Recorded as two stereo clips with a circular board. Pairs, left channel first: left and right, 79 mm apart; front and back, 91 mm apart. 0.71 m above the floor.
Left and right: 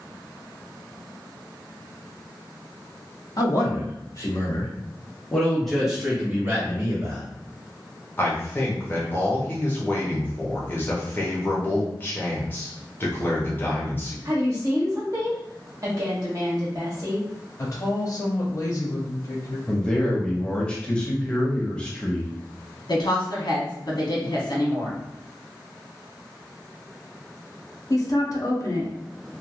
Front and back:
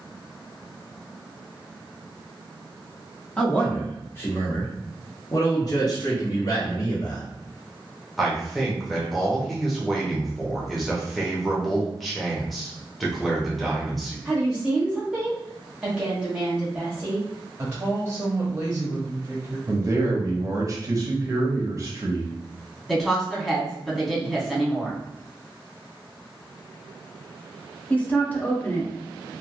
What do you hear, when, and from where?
3.4 s a man speaking: 70° left, 1.5 m; by 7.2 s 40° right, 1.4 m
8.2 s a man speaking: 90° left, 0.9 m
14.2 s a woman speaking: 100° right, 1.4 m
17.6 s a woman speaking: 120° left, 0.7 m
19.7 s a man speaking: 160° left, 0.9 m
22.9 s a woman speaking: 85° left, 1.1 m
27.9 s a woman speaking: 65° left, 0.8 m